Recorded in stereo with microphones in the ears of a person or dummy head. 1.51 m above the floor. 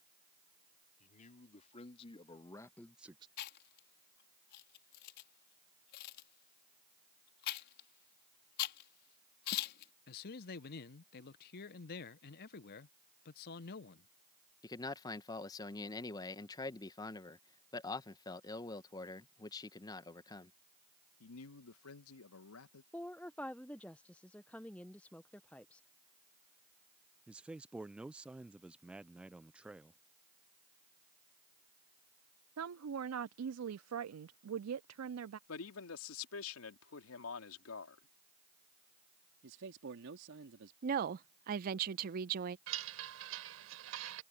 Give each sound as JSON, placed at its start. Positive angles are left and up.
{"t": 1.0, "sound": "a man speaking", "side_deg": 40}
{"t": 3.4, "sound": "chewing", "side_deg": 60}
{"t": 10.1, "sound": "a man speaking", "side_deg": 55}
{"t": 14.6, "sound": "a man speaking", "side_deg": 25}
{"t": 21.2, "sound": "a man speaking", "side_deg": 80}
{"t": 22.9, "sound": "a woman speaking", "side_deg": 10}
{"t": 27.3, "sound": "a man speaking", "side_deg": -10}
{"t": 32.6, "sound": "a woman speaking", "side_deg": -85}
{"t": 35.5, "sound": "a man speaking", "side_deg": 80}
{"t": 39.4, "sound": "a man speaking", "side_deg": -60}
{"t": 40.8, "sound": "a woman speaking", "side_deg": -45}
{"t": 42.7, "sound": "a chime", "side_deg": -75}